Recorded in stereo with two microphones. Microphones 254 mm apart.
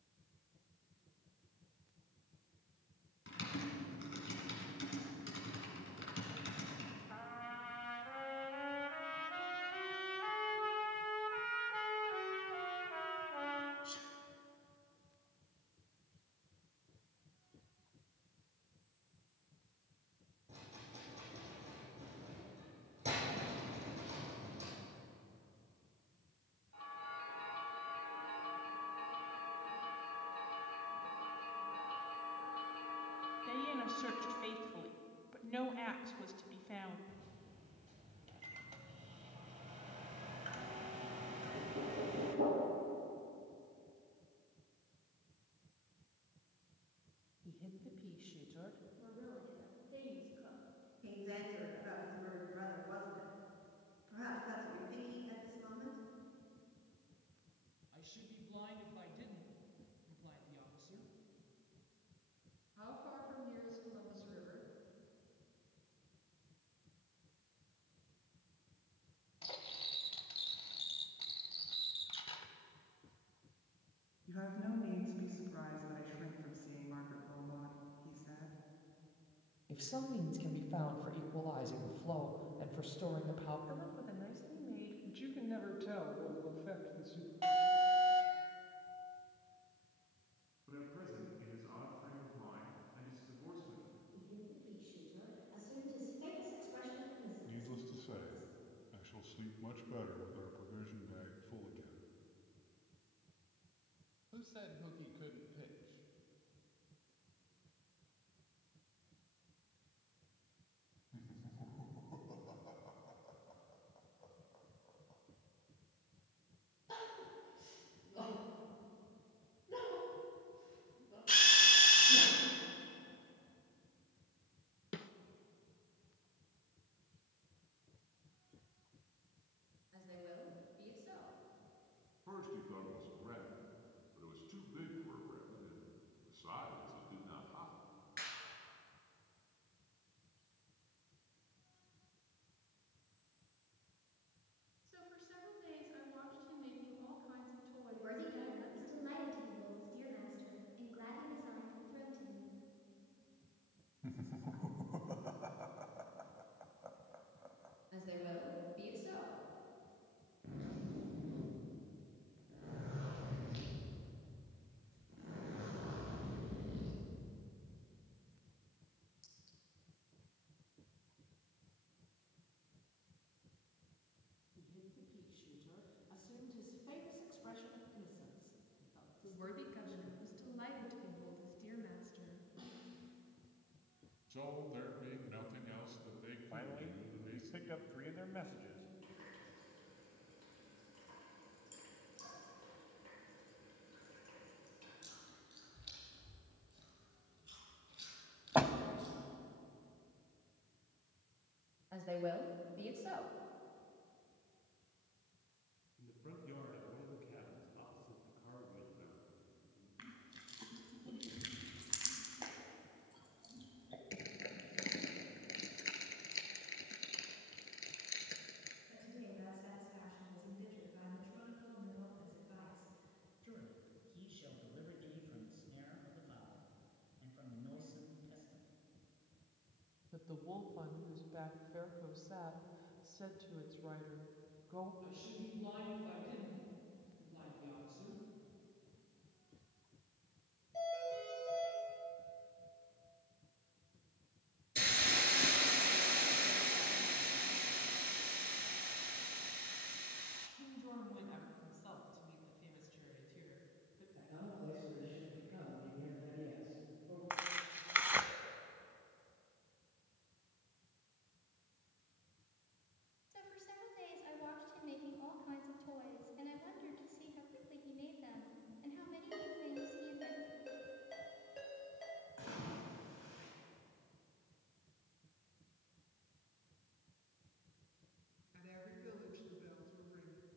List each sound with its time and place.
3.3 s typing on a keyboard: 50° left (ahead or behind), 2.5 m
7.1 s a trumpet: 5° left (ahead or behind), 1.5 m
13.8 s a sneeze: 20° left (ahead or behind), 1.6 m
20.5 s a rattle: 25° right (ahead or behind), 3.5 m
26.7 s a bell: 80° right, 2 m
33.5 s a woman speaking: 5° left (ahead or behind), 1.1 m
37.1 s a microwave: 30° right (ahead or behind), 1.1 m
41.5 s knocking: 65° right (ahead or behind), 4.5 m
47.5 s a woman speaking: 5° left (ahead or behind), 1.0 m
49.0 s a woman speaking: 15° right (ahead or behind), 4.5 m
51.0 s a woman speaking: 70° right (ahead or behind), 3.5 m
57.9 s a woman speaking: 45° right (ahead or behind), 1.5 m
62.8 s a woman speaking: 60° right (ahead or behind), 4 m
69.4 s cutlery clinking: 20° left (ahead or behind), 0.7 m
74.3 s a woman speaking: 70° left (ahead or behind), 3 m
79.7 s a woman speaking: 20° left (ahead or behind), 1.1 m
83.7 s a woman speaking: 10° left (ahead or behind), 1.4 m
85.0 s a woman speaking: centre (ahead or behind), 1.2 m
87.4 s an alarm: 25° right (ahead or behind), 1.2 m
90.7 s a man speaking: 15° right (ahead or behind), 2.5 m
94.1 s a woman speaking: 70° right (ahead or behind), 6 m
97.5 s a man speaking: 25° left (ahead or behind), 1.1 m
104.3 s a man speaking: 20° right (ahead or behind), 1.0 m
111.1 s laughter: 20° left (ahead or behind), 1.8 m
116.9 s crying: 15° left (ahead or behind), 6 m
121.3 s a drill: 35° left (ahead or behind), 1.5 m
124.9 s a snare drum: 50° left (ahead or behind), 0.5 m
129.9 s a woman speaking: 70° right (ahead or behind), 4 m
132.3 s a man speaking: 15° right (ahead or behind), 2.5 m
138.2 s a clap: 40° right (ahead or behind), 2 m
144.9 s a woman speaking: 65° right (ahead or behind), 3.5 m
147.9 s a woman speaking: 70° right (ahead or behind), 4.5 m
154.0 s laughter: 10° right (ahead or behind), 1.1 m
157.9 s a woman speaking: 75° right (ahead or behind), 5 m
160.4 s a zipper: 45° right (ahead or behind), 4 m
169.2 s a clink: 55° left (ahead or behind), 3 m
174.6 s a woman speaking: 20° left (ahead or behind), 2.5 m
179.2 s a woman speaking: 50° left (ahead or behind), 1.8 m
182.6 s a snare drum: 20° right (ahead or behind), 2.5 m
184.3 s a man speaking: 40° right (ahead or behind), 1.3 m
186.5 s a man speaking: 10° left (ahead or behind), 0.9 m
189.0 s a running tap: 70° right (ahead or behind), 4 m
195.0 s chewing: 45° right (ahead or behind), 3.5 m
198.6 s a door slam: 5° right (ahead or behind), 0.7 m
201.9 s a woman speaking: 10° right (ahead or behind), 1.2 m
206.0 s a man speaking: 40° left (ahead or behind), 2 m
210.0 s crushing: 20° right (ahead or behind), 1.5 m
214.1 s crushing: 55° left (ahead or behind), 1.2 m
218.9 s a woman speaking: 60° right (ahead or behind), 5.5 m
223.4 s a man speaking: 20° right (ahead or behind), 2.5 m
230.1 s a woman speaking: 15° right (ahead or behind), 1.0 m
235.0 s a woman speaking: 70° right (ahead or behind), 5.5 m
240.7 s a doorbell: 15° left (ahead or behind), 5 m
244.8 s a hiss: 40° right (ahead or behind), 0.9 m
250.6 s a woman speaking: 25° left (ahead or behind), 1.9 m
254.2 s a man speaking: 75° right (ahead or behind), 4.5 m
257.3 s tearing paper: 10° right (ahead or behind), 0.5 m
263.3 s a woman speaking: 30° left (ahead or behind), 1.7 m
269.3 s a ringtone: centre (ahead or behind), 4 m
272.4 s a splash: 65° right (ahead or behind), 5 m
278.5 s a woman speaking: 35° right (ahead or behind), 2.0 m